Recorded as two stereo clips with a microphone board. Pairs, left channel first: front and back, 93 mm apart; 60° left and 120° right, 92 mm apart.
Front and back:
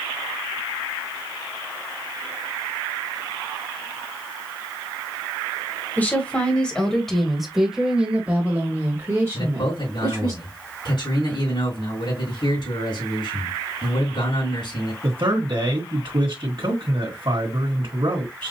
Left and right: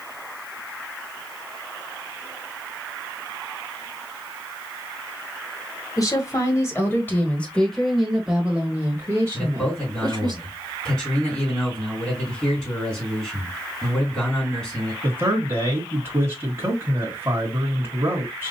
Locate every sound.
6.0 s a woman speaking: 60° left, 1.6 m; by 10.3 s 145° right, 1.9 m
9.3 s a man speaking: 20° right, 3 m
15.0 s a man speaking: 175° right, 1.6 m